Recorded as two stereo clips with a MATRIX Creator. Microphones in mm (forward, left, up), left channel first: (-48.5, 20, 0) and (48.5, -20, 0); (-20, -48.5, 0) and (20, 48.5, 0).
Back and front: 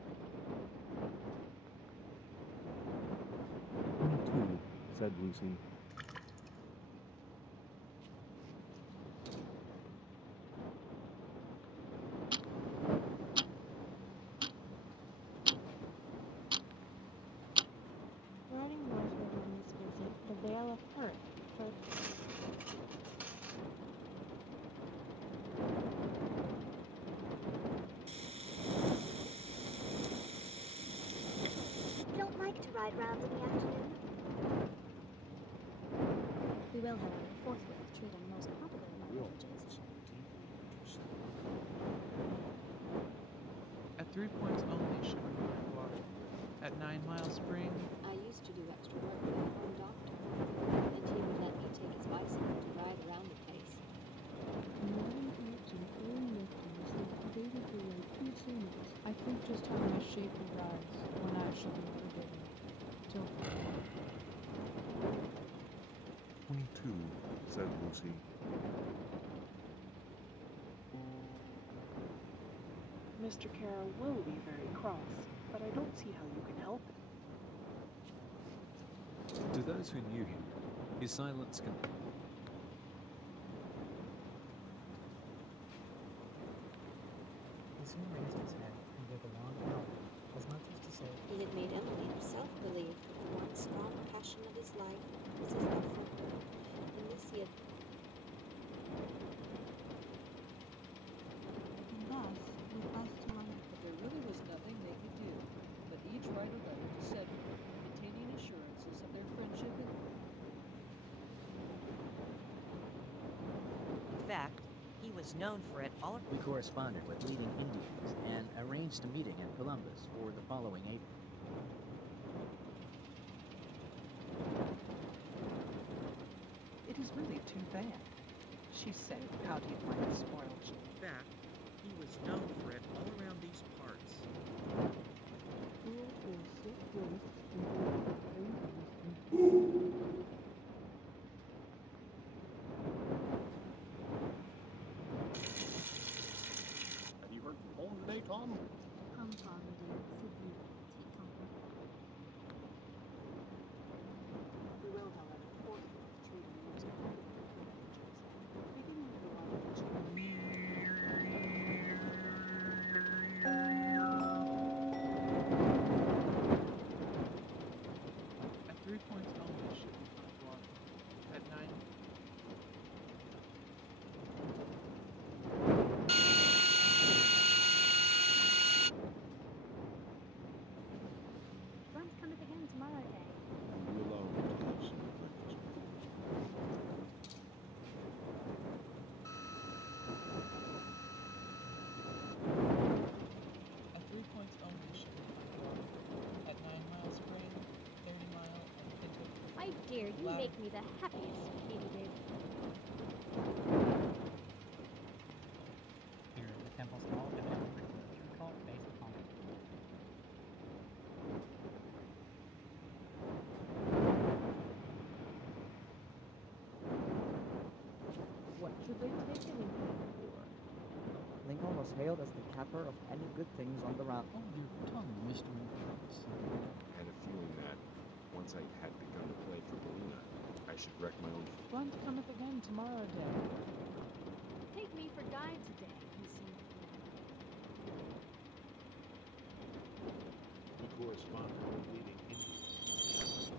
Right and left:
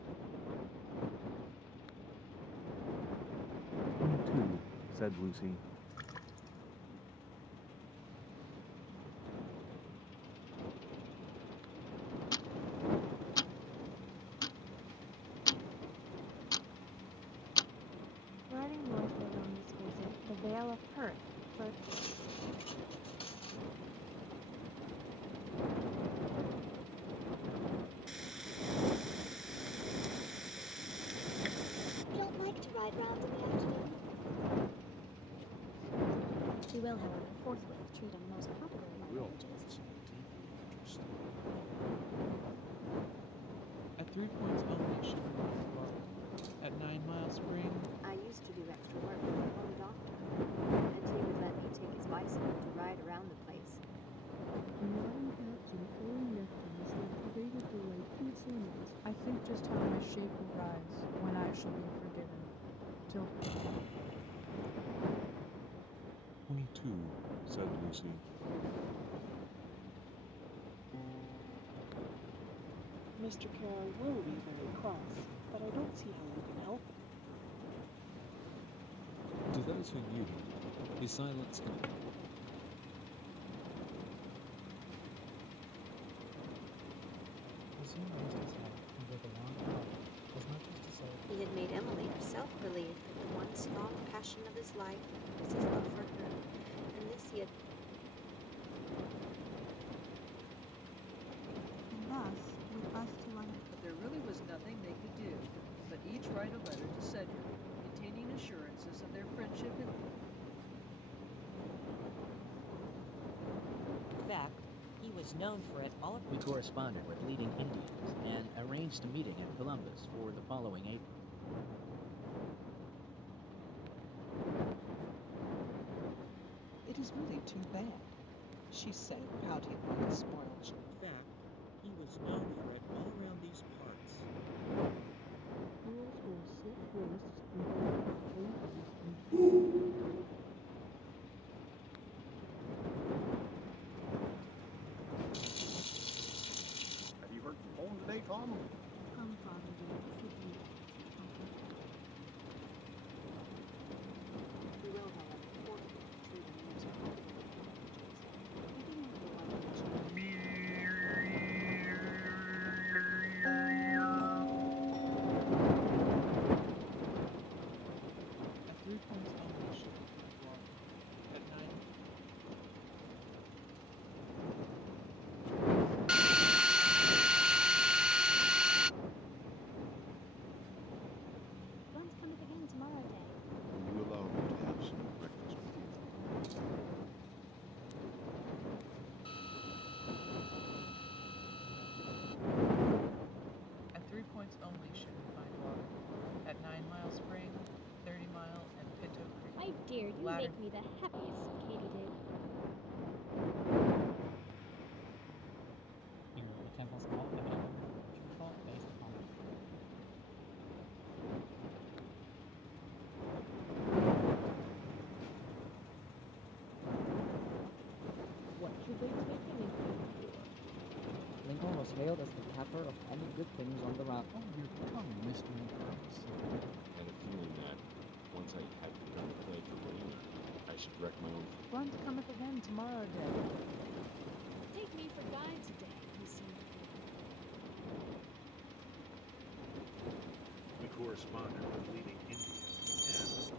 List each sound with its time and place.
4.0 s a man speaking: 175° left
5.9 s a splash: 115° right
12.3 s ticking: 60° right
18.5 s a woman speaking: 130° left
21.8 s cutlery clinking: 95° right
28.1 s frying: 20° right
32.1 s a woman speaking: 95° right
36.7 s a woman speaking: 155° right
38.9 s a man speaking: 160° left
44.0 s a woman speaking: 105° right
48.0 s a woman speaking: 5° left
54.8 s a woman speaking: 135° left
59.0 s a woman speaking: 170° right
63.4 s an explosion: 100° right
66.5 s a man speaking: 90° left
70.9 s a piano: 165° right
73.2 s a woman speaking: 60° left
79.5 s a man speaking: 105° right
81.8 s a drawer: 55° right
87.8 s a man speaking: 40° left
91.3 s a woman speaking: 25° right
101.9 s a woman speaking: 175° right
103.7 s a woman speaking: 20° right
114.1 s a man speaking: 115° right
116.3 s a man speaking: 30° left
126.9 s a woman speaking: 95° right
130.8 s a man speaking: 105° right
135.8 s a woman speaking: 90° left
139.3 s a shout: 45° left
145.3 s a running tap: 90° right
147.2 s a man speaking: 15° left
149.1 s a woman speaking: 70° right
154.8 s a woman speaking: 155° right
159.9 s singing: 140° left
163.4 s a bell: 110° right
168.7 s a woman speaking: 55° left
176.1 s a drill: 15° right
181.9 s a woman speaking: 95° right
183.7 s a man speaking: 20° right
189.2 s a drill: 140° right
193.9 s a woman speaking: 170° left
199.6 s a woman speaking: 75° left
201.1 s an explosion: 170° left
206.4 s a man speaking: 125° right
218.6 s a woman speaking: 90° right
221.4 s a man speaking: 90° right
224.3 s a man speaking: 120° left
226.9 s a man speaking: 100° left
231.7 s a woman speaking: 60° right
234.7 s a woman speaking: 85° left
240.8 s a man speaking: 155° left
242.3 s a bell: 15° left